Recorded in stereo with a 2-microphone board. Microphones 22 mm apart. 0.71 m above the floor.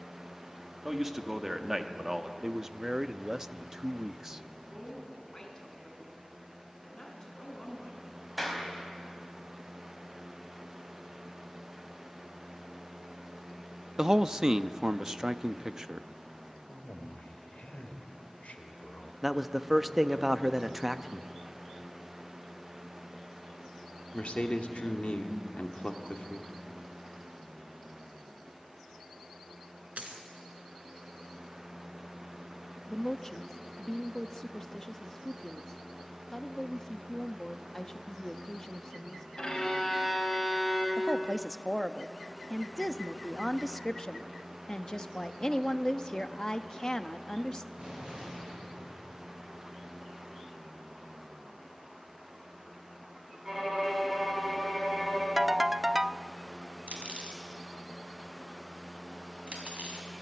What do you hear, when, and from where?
0.8 s a man speaking: 15° right (ahead or behind), 1.6 m
2.4 s a man speaking: 25° right (ahead or behind), 0.7 m
4.7 s a woman speaking: 30° left (ahead or behind), 6.5 m
8.4 s a clap: centre (ahead or behind), 4.5 m
14.0 s a man speaking: 30° right (ahead or behind), 0.6 m
16.7 s a man speaking: 75° left (ahead or behind), 2.5 m
19.2 s a man speaking: 15° right (ahead or behind), 0.7 m
24.1 s a man speaking: 65° left (ahead or behind), 1.5 m
30.0 s a dropped coin: 80° right, 2.5 m
32.9 s a woman speaking: 15° left (ahead or behind), 0.8 m
39.4 s a violin: 35° left (ahead or behind), 5 m
41.0 s a woman speaking: 30° left (ahead or behind), 0.9 m
47.8 s an explosion: 50° right (ahead or behind), 9.5 m
53.5 s a violin: 20° right (ahead or behind), 5.5 m
55.4 s a ringtone: 25° right (ahead or behind), 0.5 m
56.9 s cutlery clinking: 65° right (ahead or behind), 3.5 m